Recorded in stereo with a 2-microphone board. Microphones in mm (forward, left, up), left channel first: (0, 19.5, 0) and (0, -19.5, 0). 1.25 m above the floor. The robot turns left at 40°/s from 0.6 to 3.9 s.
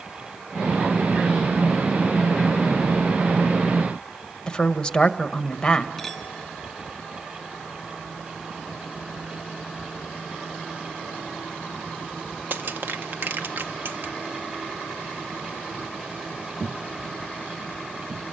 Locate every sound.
4.5 s a woman speaking: 15° left (ahead or behind), 1.6 m
6.0 s a clink: centre (ahead or behind), 6 m
12.5 s crushing: 60° right (ahead or behind), 1.1 m
16.6 s footsteps: centre (ahead or behind), 1.2 m; by 18.2 s 45° right (ahead or behind), 3 m